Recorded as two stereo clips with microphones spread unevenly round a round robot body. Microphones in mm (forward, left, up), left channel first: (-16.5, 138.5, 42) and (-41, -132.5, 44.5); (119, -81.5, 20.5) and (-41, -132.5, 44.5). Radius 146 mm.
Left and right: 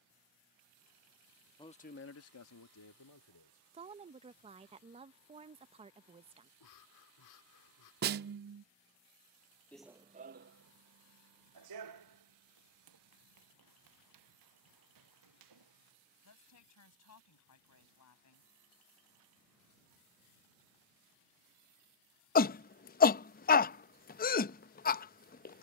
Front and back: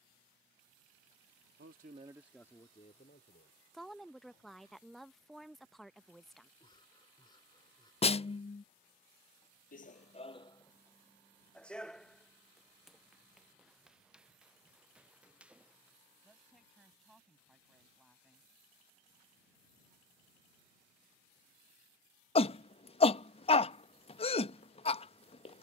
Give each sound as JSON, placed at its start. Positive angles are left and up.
{"t": 1.6, "sound": "a man speaking", "azimuth_deg": 160}
{"t": 3.7, "sound": "a woman speaking", "azimuth_deg": -55}
{"t": 6.6, "sound": "breathing", "azimuth_deg": 90}
{"t": 8.0, "sound": "a snare drum", "azimuth_deg": -40}
{"t": 9.7, "sound": "running footsteps", "azimuth_deg": 0}
{"t": 16.2, "sound": "a woman speaking", "azimuth_deg": 110}
{"t": 22.4, "sound": "a shout", "azimuth_deg": 40}